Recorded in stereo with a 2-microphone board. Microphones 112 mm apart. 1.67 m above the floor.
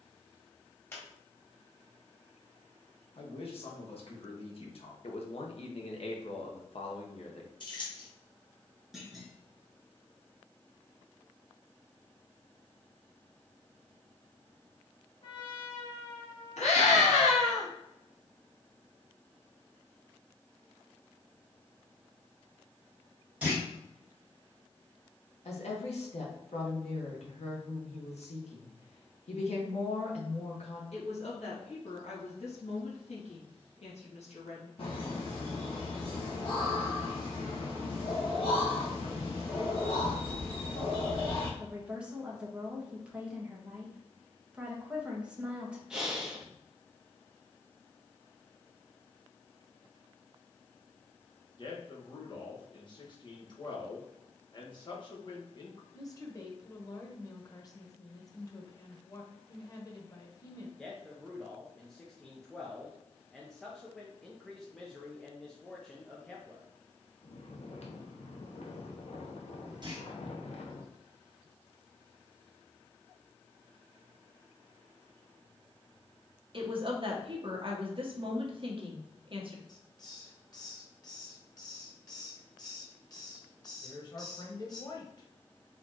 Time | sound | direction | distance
0.9 | a squeak | 25° left (ahead or behind) | 1.5 m
3.1 | a man speaking | 55° left (ahead or behind) | 1.3 m
5.0 | a man speaking | 65° left (ahead or behind) | 1.0 m
7.6 | keys jangling | 45° left (ahead or behind) | 1.2 m
8.9 | a clunk | centre (ahead or behind) | 1.5 m
15.2 | a trumpet | 50° left (ahead or behind) | 2 m
16.6 | a scream | 90° left | 1.8 m
23.4 | a clunk | 10° right (ahead or behind) | 2.5 m
25.4 | a woman speaking | 70° left (ahead or behind) | 1.5 m
30.9 | a woman speaking | 70° left (ahead or behind) | 1.8 m
34.8 | laughter | 55° left (ahead or behind) | 1.1 m
41.6 | a woman speaking | 10° right (ahead or behind) | 1.4 m
45.9 | breathing | 5° right (ahead or behind) | 0.9 m
51.6 | a man speaking | 45° left (ahead or behind) | 1.3 m
55.9 | a woman speaking | 35° left (ahead or behind) | 1.1 m
60.8 | a man speaking | 5° left (ahead or behind) | 0.7 m
67.2 | snoring | 70° left (ahead or behind) | 0.9 m
69.8 | a clunk | 40° right (ahead or behind) | 1.9 m
76.5 | a woman speaking | 50° right (ahead or behind) | 1.2 m
79.7 | a hiss | 35° left (ahead or behind) | 1.1 m
83.8 | a man speaking | 35° left (ahead or behind) | 1.2 m